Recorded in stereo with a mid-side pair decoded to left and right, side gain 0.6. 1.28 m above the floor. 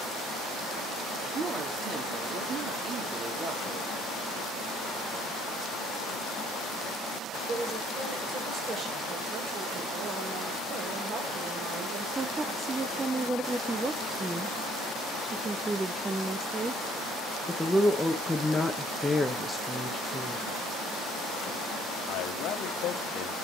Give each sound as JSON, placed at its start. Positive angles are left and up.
{"t": 1.3, "sound": "a woman speaking", "azimuth_deg": -40, "distance_m": 2.5}
{"t": 7.5, "sound": "a woman speaking", "azimuth_deg": -45, "distance_m": 5.5}
{"t": 12.2, "sound": "a woman speaking", "azimuth_deg": -20, "distance_m": 0.6}
{"t": 17.5, "sound": "a woman speaking", "azimuth_deg": 5, "distance_m": 1.1}
{"t": 22.1, "sound": "a man speaking", "azimuth_deg": 55, "distance_m": 1.6}